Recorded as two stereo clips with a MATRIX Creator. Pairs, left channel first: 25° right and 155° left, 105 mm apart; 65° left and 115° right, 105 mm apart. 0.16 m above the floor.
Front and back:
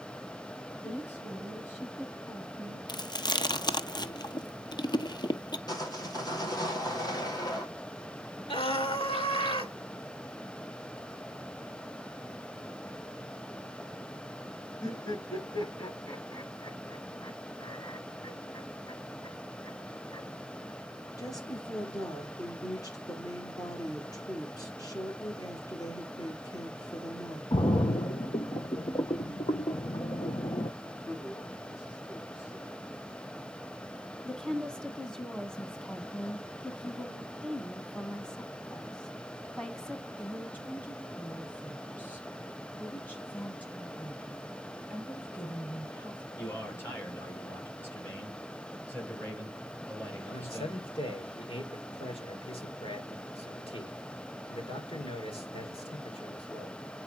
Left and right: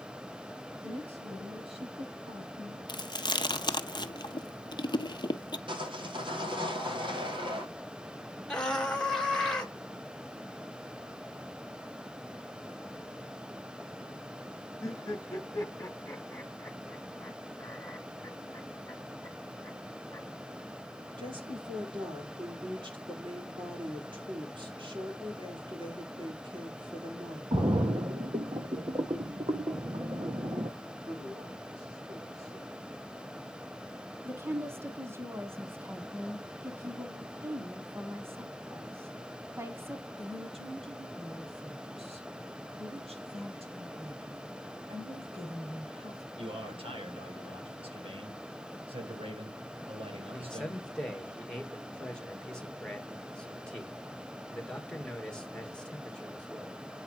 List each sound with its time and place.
0.8 s a woman speaking: 95° right, 6 m
2.9 s chewing: 25° left, 0.7 m
5.7 s sawing: 75° right, 3 m
8.5 s a scream: 15° right, 3 m
14.8 s laughter: 15° left, 2 m
21.2 s a woman speaking: 75° right, 5.5 m
27.5 s a splash: 70° right, 1.1 m
30.8 s a man speaking: 80° right, 6 m
34.2 s a woman speaking: 100° right, 1.0 m
40.2 s a woman speaking: 100° right, 5 m
46.4 s a man speaking: 90° right, 4.5 m
50.3 s a man speaking: 15° right, 3 m